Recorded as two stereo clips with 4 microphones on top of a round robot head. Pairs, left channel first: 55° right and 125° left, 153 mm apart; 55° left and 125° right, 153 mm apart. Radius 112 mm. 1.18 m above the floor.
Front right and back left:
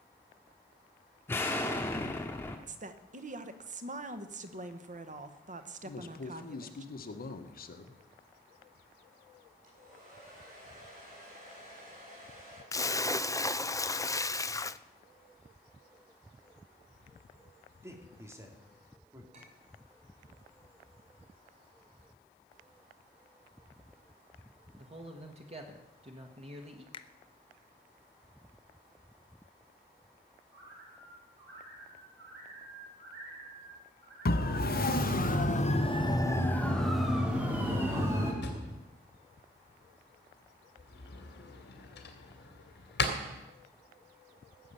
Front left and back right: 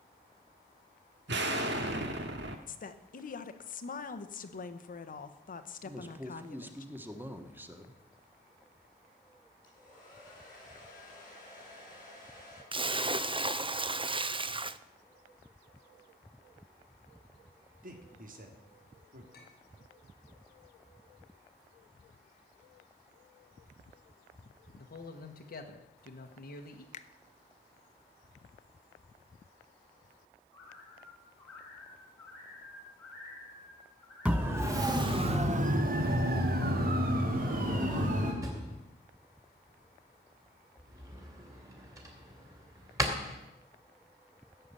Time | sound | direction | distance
1.3 | an explosion | 130° right | 1.0 m
2.7 | a woman speaking | 85° left | 1.2 m
5.8 | a man speaking | 50° right | 1.5 m
9.6 | a hair dryer | 90° left | 9 m
12.7 | a splash | 105° right | 0.7 m
17.8 | a man speaking | 160° right | 2.5 m
19.3 | a clink | 80° left | 3.5 m
24.8 | a man speaking | 80° left | 1.4 m
26.9 | a finger snap | 5° left | 0.5 m
30.5 | a bird | 130° left | 8.5 m
34.2 | a siren | 45° right | 2.5 m
38.4 | a drawer | 55° right | 2.5 m